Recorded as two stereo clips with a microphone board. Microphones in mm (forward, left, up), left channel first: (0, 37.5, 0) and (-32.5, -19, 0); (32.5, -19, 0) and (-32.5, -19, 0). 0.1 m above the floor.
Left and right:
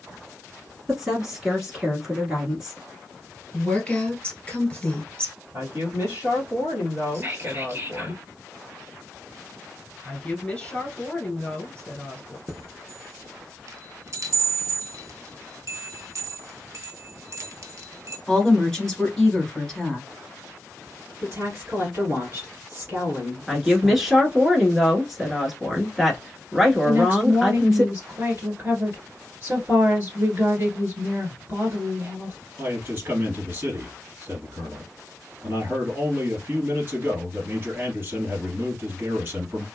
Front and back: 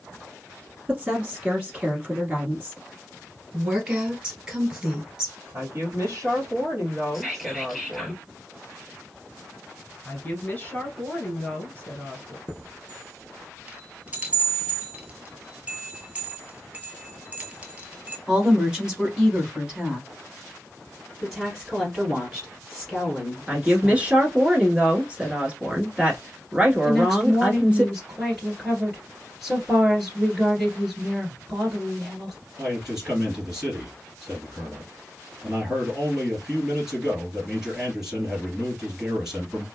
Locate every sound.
0.9 s a woman speaking: 175° right, 1.4 m
3.5 s a woman speaking: 115° left, 1.7 m
5.5 s a woman speaking: 145° right, 1.6 m
7.1 s whispering: 90° right, 1.5 m
10.1 s a woman speaking: 20° left, 1.3 m
12.5 s a chime: 115° right, 0.8 m
18.3 s a woman speaking: 130° left, 1.6 m
21.2 s a woman speaking: 100° right, 1.8 m
23.5 s a woman speaking: 165° left, 1.1 m
26.8 s a woman speaking: 90° right, 2.0 m
32.6 s a man speaking: 105° right, 2 m